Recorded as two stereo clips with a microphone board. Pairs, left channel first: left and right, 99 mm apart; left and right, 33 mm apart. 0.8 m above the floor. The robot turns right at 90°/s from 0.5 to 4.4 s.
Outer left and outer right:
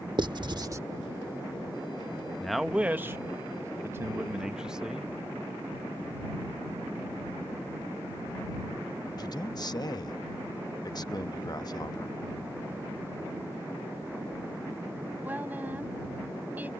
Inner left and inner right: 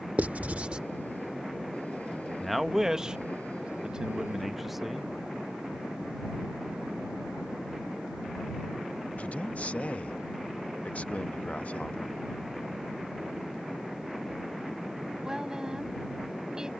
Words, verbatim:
Now wish, said Tin Woodman anxiously. You don't say, exclaimed the Grasshopper. Well then, it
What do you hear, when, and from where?
0.2 s writing: 50° right (ahead or behind); by 0.9 s 25° right (ahead or behind)
2.4 s a man speaking: 5° left (ahead or behind); by 5.1 s 5° right (ahead or behind)
9.2 s a man speaking: 45° left (ahead or behind)
15.2 s a woman speaking: 15° right (ahead or behind)